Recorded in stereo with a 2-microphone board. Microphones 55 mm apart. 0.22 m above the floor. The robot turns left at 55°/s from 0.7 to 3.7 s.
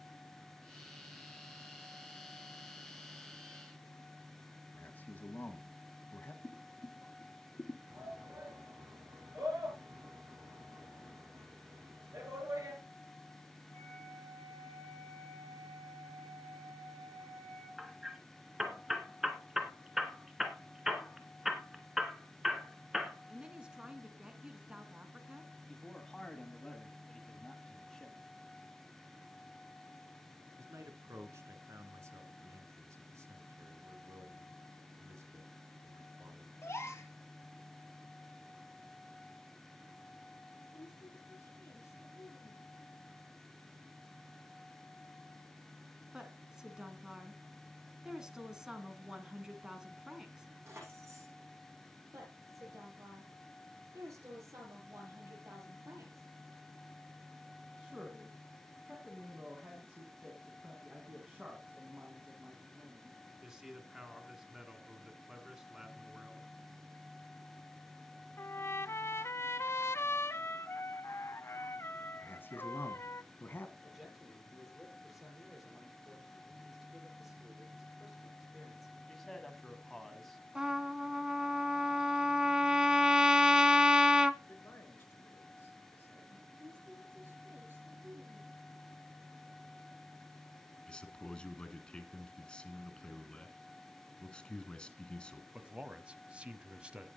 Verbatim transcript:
Perhaps he was alone. Or happy. And then he's trying to get you to South Africa? He bore hard on the letter, but he did not to the ship. As night approached, I found myself at the entrance of the cemetery where William, Elizabeth, and my father were buried. When's the first place that we went? But, said Danglars, there is still a sum of one hundred thousand francs. But, said Danglars, there is still a sum of one hundred thousand francs. Surely, Captain Nemo hadn't seen fit to plant the idea of sharks in the minds of my companions. To see the power of this metal over the cleverest lad in the world. Perhaps he was alone. Perhaps a gentleman who has lived for some years among the poor people is to give a history of his personal experience. He said after a pause, "Goodbye, Mister Biggs," he said. When's the next place that we went? I suppose you would like to take them to the casino to play roulette? You'll excuse my speaking so... But Lawrence seemed to have studied.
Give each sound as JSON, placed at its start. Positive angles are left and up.
{"t": 4.7, "sound": "a man speaking", "side_deg": 30, "distance_m": 1.4}
{"t": 6.4, "sound": "boiling", "side_deg": 35, "distance_m": 0.6}
{"t": 7.9, "sound": "a shout", "side_deg": -70, "distance_m": 4.0}
{"t": 13.7, "sound": "a flute", "side_deg": 60, "distance_m": 5.0}
{"t": 17.8, "sound": "hammering", "side_deg": -10, "distance_m": 1.9}
{"t": 23.3, "sound": "a woman speaking", "side_deg": -15, "distance_m": 2.0}
{"t": 25.7, "sound": "a man speaking", "side_deg": 10, "distance_m": 1.8}
{"t": 30.6, "sound": "a man speaking", "side_deg": -60, "distance_m": 2.0}
{"t": 36.6, "sound": "a gasp", "side_deg": 50, "distance_m": 2.5}
{"t": 40.7, "sound": "a woman speaking", "side_deg": 55, "distance_m": 5.5}
{"t": 46.1, "sound": "a woman speaking", "side_deg": -15, "distance_m": 2.0}
{"t": 50.6, "sound": "keys jangling", "side_deg": -55, "distance_m": 8.5}
{"t": 52.1, "sound": "a woman speaking", "side_deg": -65, "distance_m": 7.5}
{"t": 57.7, "sound": "a man speaking", "side_deg": -20, "distance_m": 2.0}
{"t": 63.4, "sound": "a man speaking", "side_deg": -15, "distance_m": 2.5}
{"t": 68.4, "sound": "a trumpet", "side_deg": 50, "distance_m": 0.6}
{"t": 72.2, "sound": "a man speaking", "side_deg": 40, "distance_m": 1.8}
{"t": 73.8, "sound": "a man speaking", "side_deg": 0, "distance_m": 6.5}
{"t": 79.1, "sound": "a man speaking", "side_deg": 5, "distance_m": 1.8}
{"t": 80.5, "sound": "a trumpet", "side_deg": -15, "distance_m": 0.7}
{"t": 84.5, "sound": "a man speaking", "side_deg": 35, "distance_m": 3.5}
{"t": 86.6, "sound": "a woman speaking", "side_deg": -40, "distance_m": 3.5}
{"t": 90.8, "sound": "a man speaking", "side_deg": 20, "distance_m": 2.0}
{"t": 95.5, "sound": "a man speaking", "side_deg": -20, "distance_m": 1.1}